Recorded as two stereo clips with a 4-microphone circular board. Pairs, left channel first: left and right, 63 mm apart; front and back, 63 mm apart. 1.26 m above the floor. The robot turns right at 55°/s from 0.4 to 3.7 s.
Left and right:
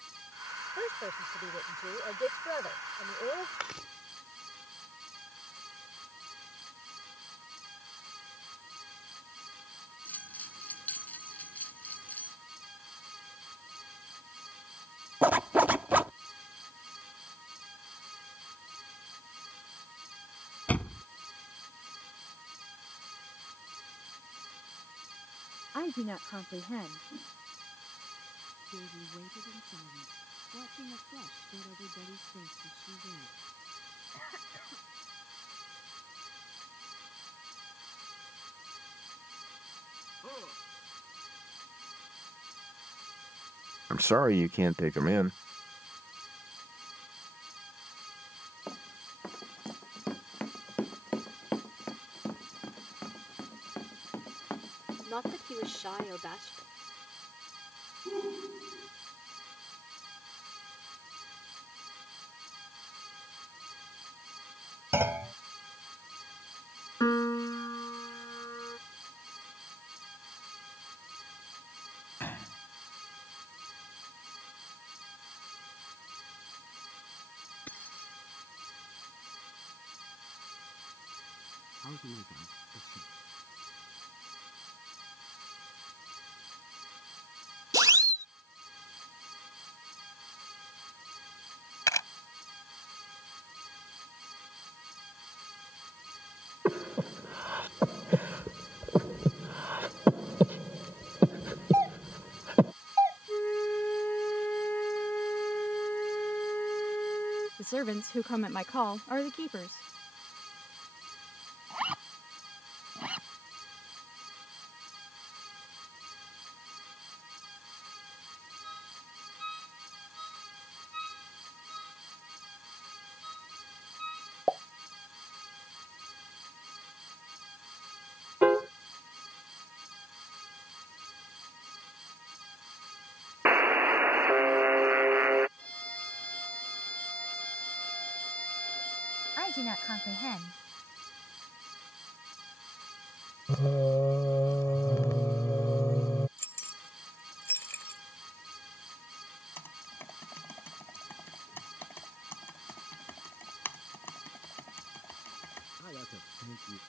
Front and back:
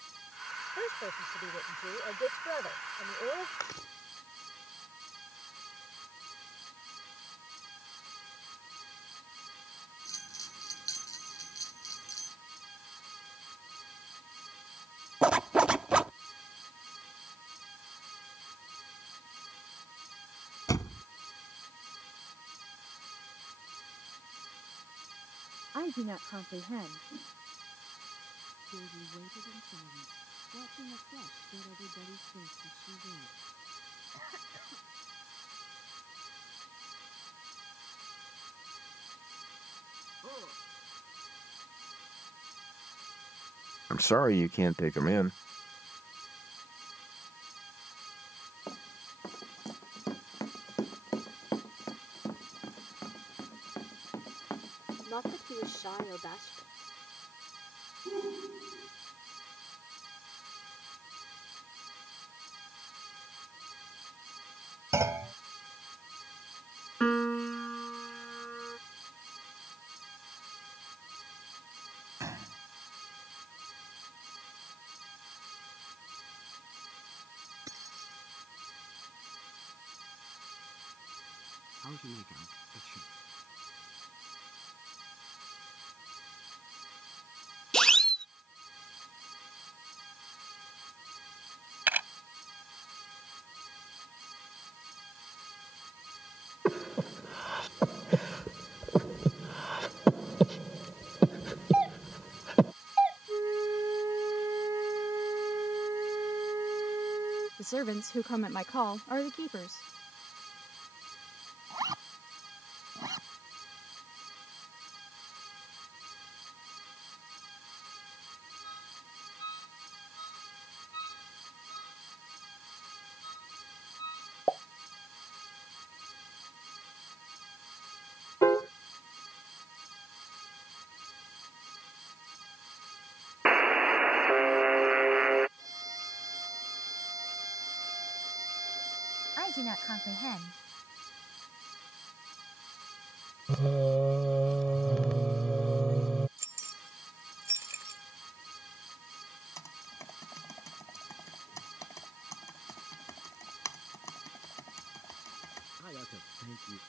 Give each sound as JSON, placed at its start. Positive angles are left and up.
{"t": 0.8, "sound": "a woman speaking", "azimuth_deg": -50}
{"t": 3.6, "sound": "chewing", "azimuth_deg": -20}
{"t": 10.1, "sound": "a bell", "azimuth_deg": 25}
{"t": 15.2, "sound": "a zipper", "azimuth_deg": -120}
{"t": 20.7, "sound": "a door slam", "azimuth_deg": 25}
{"t": 25.7, "sound": "a woman speaking", "azimuth_deg": 155}
{"t": 27.1, "sound": "a whoosh", "azimuth_deg": 45}
{"t": 28.7, "sound": "a woman speaking", "azimuth_deg": -175}
{"t": 34.1, "sound": "a cough", "azimuth_deg": 150}
{"t": 40.2, "sound": "a man speaking", "azimuth_deg": 165}
{"t": 43.9, "sound": "a man speaking", "azimuth_deg": -45}
{"t": 48.7, "sound": "running footsteps", "azimuth_deg": 5}
{"t": 55.0, "sound": "a woman speaking", "azimuth_deg": -5}
{"t": 58.0, "sound": "a shout", "azimuth_deg": -165}
{"t": 64.9, "sound": "a clunk", "azimuth_deg": -140}
{"t": 67.0, "sound": "a piano", "azimuth_deg": 70}
{"t": 72.2, "sound": "a gunshot", "azimuth_deg": 145}
{"t": 77.7, "sound": "keys jangling", "azimuth_deg": 155}
{"t": 81.8, "sound": "a man speaking", "azimuth_deg": 90}
{"t": 87.7, "sound": "a siren", "azimuth_deg": -80}
{"t": 91.9, "sound": "a camera shutter", "azimuth_deg": 120}
{"t": 96.7, "sound": "breathing", "azimuth_deg": -90}
{"t": 101.7, "sound": "a doorbell", "azimuth_deg": -115}
{"t": 103.3, "sound": "a flute", "azimuth_deg": 150}
{"t": 107.6, "sound": "a woman speaking", "azimuth_deg": 35}
{"t": 111.7, "sound": "a zipper", "azimuth_deg": -160}
{"t": 118.6, "sound": "a ringtone", "azimuth_deg": 5}
{"t": 124.5, "sound": "a pop", "azimuth_deg": -20}
{"t": 128.4, "sound": "a piano", "azimuth_deg": -30}
{"t": 133.4, "sound": "a buzzer", "azimuth_deg": -115}
{"t": 135.6, "sound": "a violin", "azimuth_deg": 160}
{"t": 139.4, "sound": "a woman speaking", "azimuth_deg": 40}
{"t": 143.5, "sound": "singing", "azimuth_deg": 75}
{"t": 146.4, "sound": "keys jangling", "azimuth_deg": 140}
{"t": 149.6, "sound": "typing on a keyboard", "azimuth_deg": 35}
{"t": 155.8, "sound": "a man speaking", "azimuth_deg": 110}